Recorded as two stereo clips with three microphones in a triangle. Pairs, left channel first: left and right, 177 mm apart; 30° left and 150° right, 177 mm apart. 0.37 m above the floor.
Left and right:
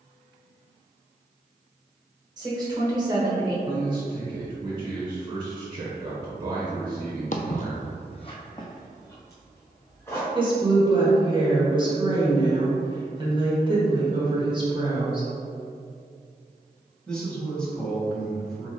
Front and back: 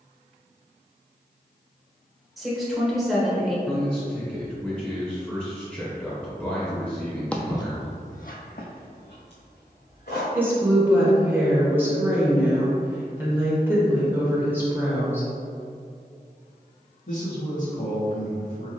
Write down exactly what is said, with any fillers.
six twenty-seven A. On this ticket, which is first checked up by the receiving car. His blue-black hair was grey now, and lay thinly over his brows. This is what is called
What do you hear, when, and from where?
2.4 s a woman speaking: 60° right, 1.2 m
3.7 s a man speaking: 50° right, 0.9 m
7.3 s footsteps: 110° left, 0.5 m; by 10.2 s 15° left, 1.8 m
10.3 s a woman speaking: 85° right, 1.1 m
17.1 s a man speaking: 5° left, 1.8 m